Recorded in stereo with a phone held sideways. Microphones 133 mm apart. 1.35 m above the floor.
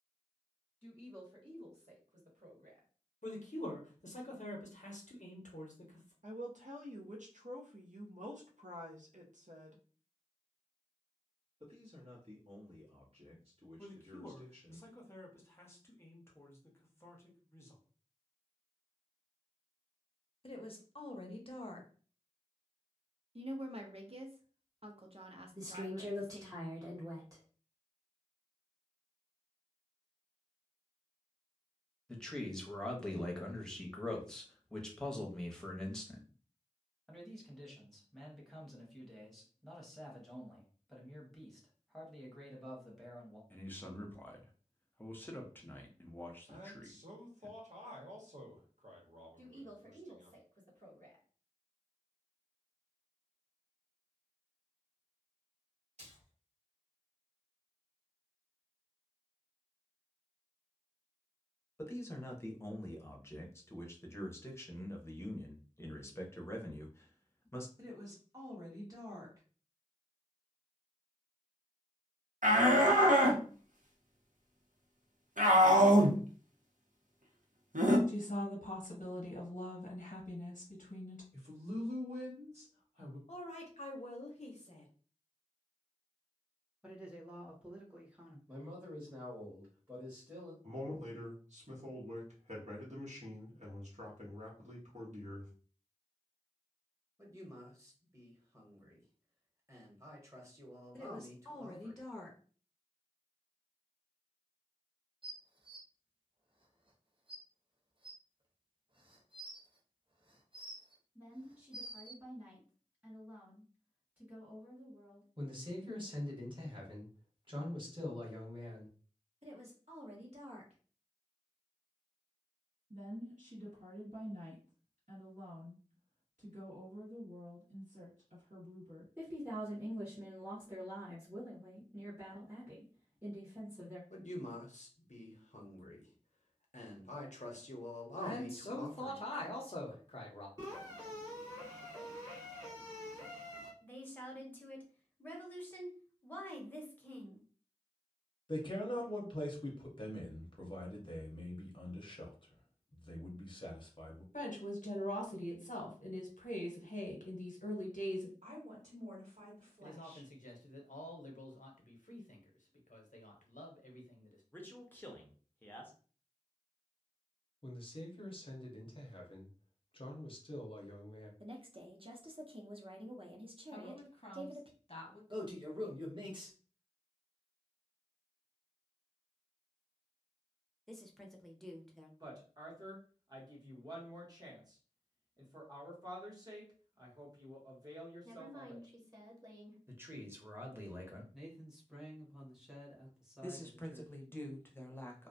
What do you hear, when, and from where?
0.8 s a woman speaking: 15° right (ahead or behind), 1.0 m; by 2.9 s 85° right, 1.2 m
3.2 s a man speaking: 70° left (ahead or behind), 0.6 m
6.2 s a woman speaking: 70° right (ahead or behind), 0.6 m
11.6 s a man speaking: 55° right (ahead or behind), 1.0 m
13.8 s a man speaking: 20° left (ahead or behind), 0.7 m
20.4 s a woman speaking: 45° left (ahead or behind), 0.6 m
23.4 s a woman speaking: 50° right (ahead or behind), 0.5 m
25.6 s a woman speaking: 30° right (ahead or behind), 1.4 m
32.1 s a man speaking: 5° left (ahead or behind), 0.7 m
37.1 s a man speaking: centre (ahead or behind), 0.9 m
43.5 s a man speaking: 15° left (ahead or behind), 0.5 m
46.5 s a man speaking: 65° right (ahead or behind), 0.9 m
49.4 s a woman speaking: 75° right (ahead or behind), 1.5 m
56.0 s a splash: 55° right (ahead or behind), 1.7 m
61.8 s a man speaking: 20° left (ahead or behind), 0.5 m
67.8 s a woman speaking: 30° right (ahead or behind), 1.0 m
72.4 s a shout: 80° right, 0.8 m
78.1 s a woman speaking: 80° left, 0.8 m
81.3 s a woman speaking: 55° right (ahead or behind), 1.3 m
83.3 s a woman speaking: 55° left (ahead or behind), 0.5 m
86.8 s a man speaking: 10° right (ahead or behind), 0.8 m
88.5 s a man speaking: 10° right (ahead or behind), 1.1 m
90.6 s a man speaking: 60° right (ahead or behind), 1.1 m
97.2 s a man speaking: 20° right (ahead or behind), 0.9 m
100.9 s a woman speaking: 5° left (ahead or behind), 0.6 m
105.2 s dishes clattering: 40° right (ahead or behind), 0.5 m
111.2 s a woman speaking: 15° right (ahead or behind), 1.5 m
115.4 s a man speaking: 35° right (ahead or behind), 1.0 m
119.4 s a woman speaking: 55° right (ahead or behind), 1.1 m
122.9 s a woman speaking: 75° right (ahead or behind), 1.6 m
129.2 s a woman speaking: 15° right (ahead or behind), 0.8 m
134.1 s a man speaking: 65° left (ahead or behind), 0.7 m
138.2 s a man speaking: 45° left (ahead or behind), 0.6 m
140.6 s a squeak: 25° right (ahead or behind), 1.5 m
143.8 s a woman speaking: 15° left (ahead or behind), 0.7 m
148.5 s a man speaking: 40° left (ahead or behind), 0.7 m
154.3 s a woman speaking: 75° left (ahead or behind), 0.8 m
158.4 s a woman speaking: 65° right (ahead or behind), 1.4 m
159.8 s a man speaking: 75° left (ahead or behind), 0.7 m
164.5 s a man speaking: 15° left (ahead or behind), 0.6 m
167.6 s a man speaking: 40° left (ahead or behind), 0.6 m
171.4 s a woman speaking: 45° right (ahead or behind), 0.5 m
173.7 s a woman speaking: 50° left (ahead or behind), 0.7 m
175.3 s a man speaking: 35° right (ahead or behind), 1.0 m
180.9 s a woman speaking: 5° left (ahead or behind), 0.5 m
182.2 s a woman speaking: 30° right (ahead or behind), 1.1 m
188.2 s a woman speaking: 25° right (ahead or behind), 0.9 m
189.9 s a man speaking: 15° right (ahead or behind), 0.7 m
191.3 s a man speaking: 5° right (ahead or behind), 0.9 m
193.4 s a woman speaking: 15° left (ahead or behind), 0.5 m